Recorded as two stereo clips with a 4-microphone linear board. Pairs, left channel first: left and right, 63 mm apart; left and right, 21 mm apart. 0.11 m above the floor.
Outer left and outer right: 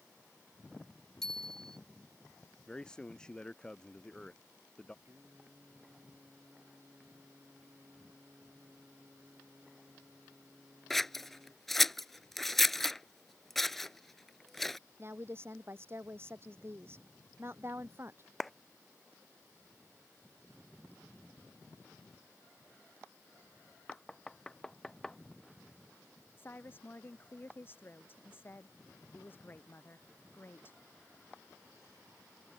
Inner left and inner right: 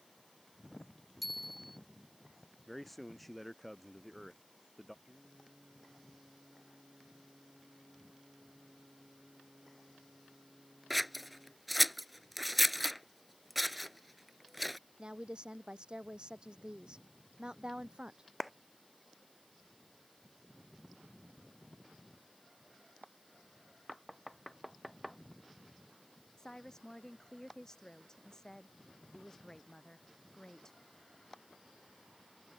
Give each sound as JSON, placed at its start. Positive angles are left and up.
{"t": 1.2, "sound": "a bicycle bell", "side_deg": 5}
{"t": 2.7, "sound": "a man speaking", "side_deg": 10}
{"t": 5.0, "sound": "singing", "side_deg": -40}
{"t": 10.9, "sound": "scissors", "side_deg": 5}
{"t": 15.0, "sound": "a woman speaking", "side_deg": -40}
{"t": 18.4, "sound": "a clap", "side_deg": 0}
{"t": 23.9, "sound": "knocking", "side_deg": 10}
{"t": 26.4, "sound": "a woman speaking", "side_deg": 35}